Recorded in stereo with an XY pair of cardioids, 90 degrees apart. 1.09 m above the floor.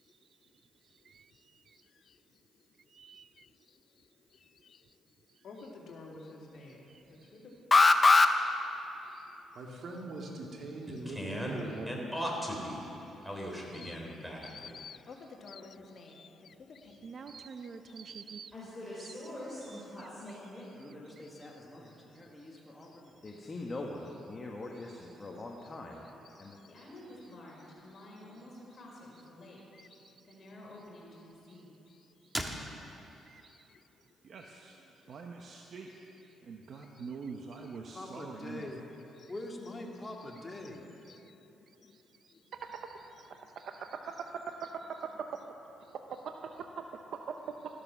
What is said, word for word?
Open the door was his name. My friend was detained in... Can and ought to be, Alyosha began emphatically. Open the door was his name. And who could pay? Now turn your attention from... As good as swords on hot snake meat. The room in which they sat was large, apparently used for all purposes. They'd seen no one, near or distant, for a long time. And the island was large and lying almost across it was a lake, with a narrow opening to the sea. Yes, by mistake, and God knows I was Papa sorry. Dave, where's my Papa Dave?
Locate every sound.
5.4 s a woman speaking: 60° left, 3 m; by 7.6 s 45° left, 4 m
7.7 s an alarm: 25° left, 0.7 m
9.6 s a man speaking: 60° right, 2.5 m
10.9 s a man speaking: 5° right, 3.5 m
15.1 s a woman speaking: 50° left, 2 m
17.0 s a woman speaking: 50° right, 0.7 m
18.5 s a woman speaking: 5° left, 5 m
20.7 s a man speaking: 15° left, 2.5 m
23.2 s a man speaking: 30° left, 1.5 m
26.7 s a woman speaking: 40° left, 5 m
32.4 s a door slam: 10° right, 1.3 m
34.2 s a man speaking: 60° right, 1.0 m
37.9 s a man speaking: 20° left, 2 m
42.5 s laughter: 70° right, 0.7 m